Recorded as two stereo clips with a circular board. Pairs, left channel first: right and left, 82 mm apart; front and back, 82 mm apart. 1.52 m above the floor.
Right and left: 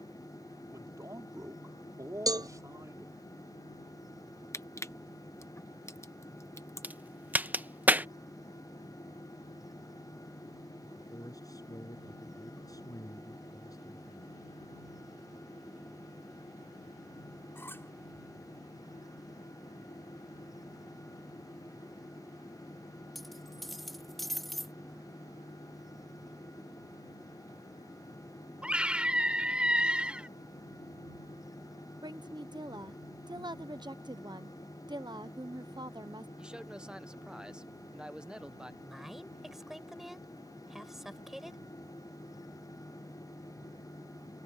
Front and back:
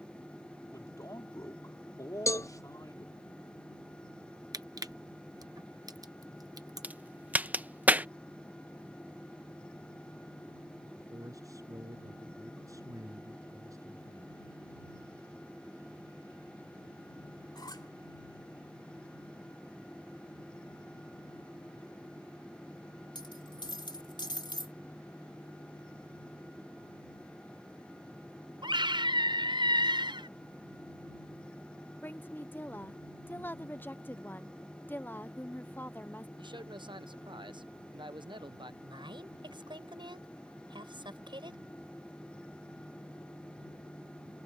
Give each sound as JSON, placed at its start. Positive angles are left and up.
{"t": 0.7, "sound": "a man speaking", "azimuth_deg": 45}
{"t": 2.3, "sound": "a cowbell", "azimuth_deg": 50}
{"t": 4.5, "sound": "crushing", "azimuth_deg": -140}
{"t": 6.8, "sound": "a crack", "azimuth_deg": 135}
{"t": 11.0, "sound": "a man speaking", "azimuth_deg": -135}
{"t": 17.6, "sound": "a squeak", "azimuth_deg": -30}
{"t": 23.1, "sound": "a dropped coin", "azimuth_deg": 0}
{"t": 28.6, "sound": "a scream", "azimuth_deg": 170}
{"t": 32.0, "sound": "a woman speaking", "azimuth_deg": 65}
{"t": 36.4, "sound": "a man speaking", "azimuth_deg": 170}
{"t": 38.8, "sound": "a woman speaking", "azimuth_deg": 175}